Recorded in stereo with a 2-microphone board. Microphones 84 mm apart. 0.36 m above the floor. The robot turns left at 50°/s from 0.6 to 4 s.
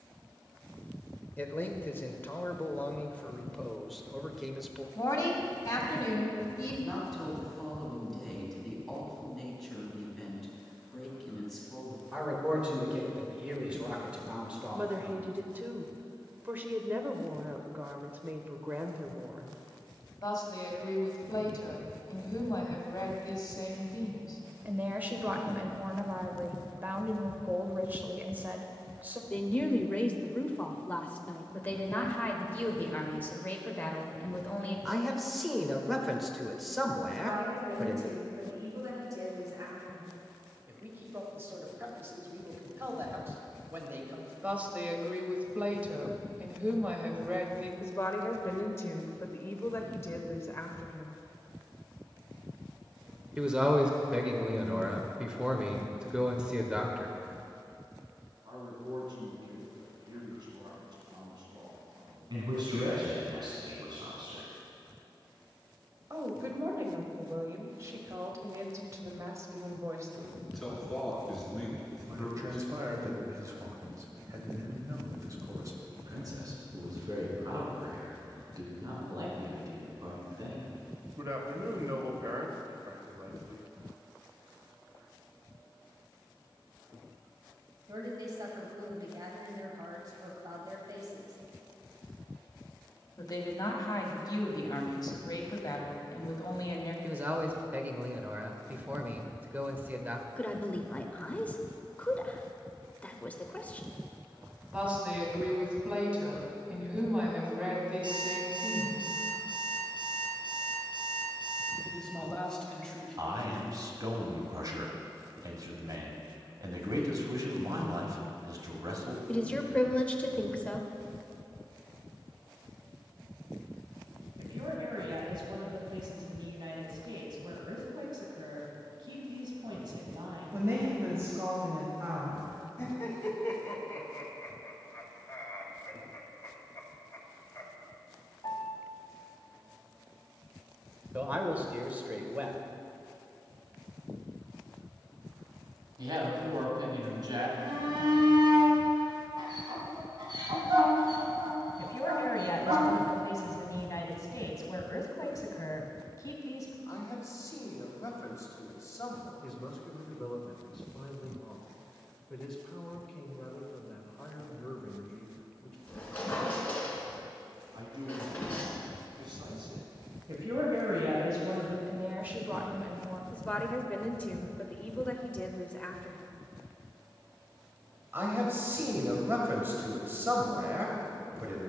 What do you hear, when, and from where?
1.4 s a man speaking: 20° left (ahead or behind), 0.8 m; by 4.8 s centre (ahead or behind), 0.8 m
5.0 s a woman speaking: 45° left (ahead or behind), 1.7 m
6.8 s a woman speaking: 5° left (ahead or behind), 3 m
12.1 s a man speaking: 15° right (ahead or behind), 1.5 m
14.7 s a woman speaking: 20° right (ahead or behind), 0.9 m
20.2 s a woman speaking: 45° left (ahead or behind), 2.0 m
24.6 s a woman speaking: 20° right (ahead or behind), 1.1 m
29.3 s a woman speaking: 20° left (ahead or behind), 0.8 m
31.5 s a woman speaking: 20° left (ahead or behind), 1.2 m
34.9 s a man speaking: centre (ahead or behind), 0.8 m
37.1 s a woman speaking: 45° right (ahead or behind), 4 m
40.7 s a man speaking: 30° right (ahead or behind), 1.7 m
44.4 s a woman speaking: 20° right (ahead or behind), 1.2 m
47.8 s a woman speaking: 30° left (ahead or behind), 1.0 m
53.4 s a man speaking: 10° right (ahead or behind), 0.8 m
58.5 s a man speaking: 65° right (ahead or behind), 3 m
62.3 s a man speaking: 60° right (ahead or behind), 3 m
66.1 s a woman speaking: 35° right (ahead or behind), 1.4 m
70.5 s a man speaking: 5° left (ahead or behind), 3.5 m
72.1 s a man speaking: 40° right (ahead or behind), 1.8 m
75.9 s a man speaking: 50° right (ahead or behind), 3.5 m
81.2 s a man speaking: 45° right (ahead or behind), 1.5 m
87.9 s a woman speaking: 50° right (ahead or behind), 2.5 m
93.2 s a woman speaking: 50° left (ahead or behind), 1.7 m
97.0 s a man speaking: 20° right (ahead or behind), 0.9 m
100.4 s a woman speaking: 20° left (ahead or behind), 0.8 m
104.7 s a woman speaking: 15° right (ahead or behind), 2.5 m
108.0 s an alarm clock: 70° right (ahead or behind), 3 m
111.8 s a man speaking: 10° left (ahead or behind), 2.5 m
113.2 s a man speaking: 50° right (ahead or behind), 1.8 m
119.3 s a woman speaking: 15° left (ahead or behind), 0.9 m
124.4 s a woman speaking: 60° right (ahead or behind), 3 m
130.5 s a woman speaking: 35° right (ahead or behind), 1.5 m
132.8 s laughter: 30° left (ahead or behind), 2.5 m
138.4 s a piano: 65° left (ahead or behind), 1.4 m
141.1 s a man speaking: 20° right (ahead or behind), 1.0 m
146.0 s a man speaking: 55° right (ahead or behind), 2.5 m
147.6 s a shout: 65° right (ahead or behind), 3 m
151.8 s a woman speaking: 35° left (ahead or behind), 2.5 m
156.9 s a man speaking: 35° left (ahead or behind), 1.8 m
159.4 s a man speaking: 10° left (ahead or behind), 1.1 m
165.9 s a squeak: 20° left (ahead or behind), 2 m
167.7 s a man speaking: 70° right (ahead or behind), 3 m
170.3 s a woman speaking: 55° right (ahead or behind), 1.8 m
171.8 s a woman speaking: 20° right (ahead or behind), 1.4 m
173.3 s a woman speaking: 15° left (ahead or behind), 1.0 m
178.1 s a man speaking: 25° right (ahead or behind), 1.5 m